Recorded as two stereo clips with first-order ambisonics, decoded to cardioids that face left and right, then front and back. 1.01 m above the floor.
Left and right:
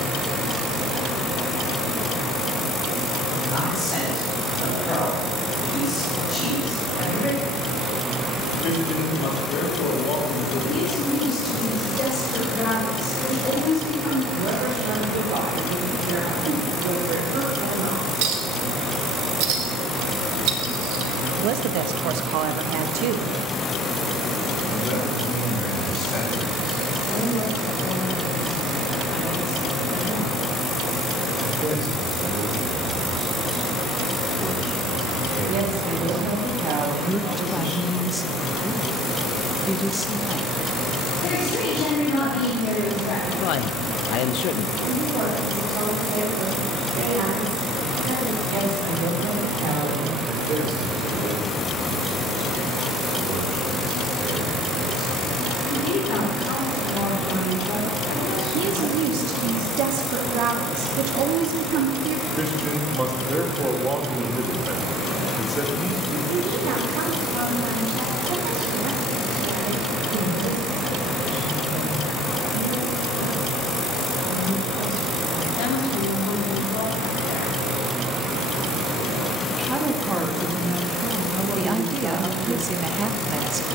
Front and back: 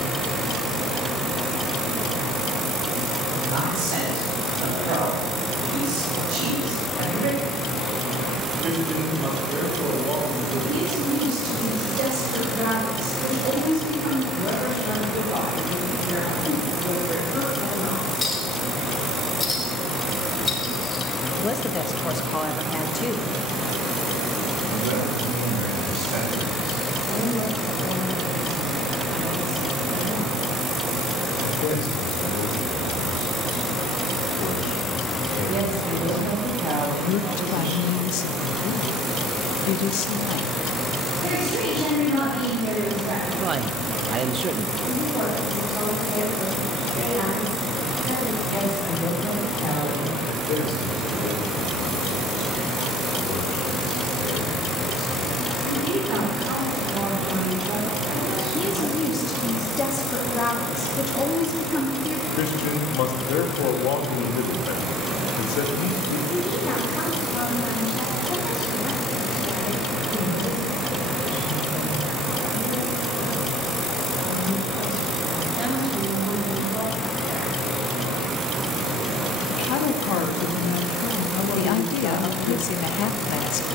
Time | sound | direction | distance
3.5 | a man speaking | 175° left | 5.5 m
8.5 | a man speaking | 110° left | 2.5 m
10.7 | a woman speaking | 160° left | 5 m
14.3 | a woman speaking | 95° right | 3 m
18.2 | a clink | 80° right | 1.1 m
21.3 | a man speaking | 75° right | 0.7 m
24.7 | a man speaking | 160° left | 2 m
27.0 | a woman speaking | 120° left | 5.5 m
31.4 | a man speaking | 25° right | 2.5 m
35.5 | a woman speaking | 130° right | 3.5 m
37.0 | a woman speaking | straight ahead | 0.6 m
41.2 | a woman speaking | 135° left | 3.5 m
43.4 | a man speaking | 115° left | 0.6 m
44.8 | a woman speaking | 95° right | 2.5 m
48.5 | a woman speaking | 105° right | 4 m
50.3 | a man speaking | 35° right | 3 m
55.6 | a woman speaking | 130° left | 3.5 m
58.5 | a woman speaking | 75° right | 1.7 m
62.3 | a man speaking | 10° right | 1.1 m
66.3 | a woman speaking | 75° right | 2.5 m
70.1 | a woman speaking | 60° right | 4.5 m
75.6 | a woman speaking | 110° left | 1.8 m
79.5 | a woman speaking | 15° right | 1.1 m
81.5 | a woman speaking | 20° right | 0.6 m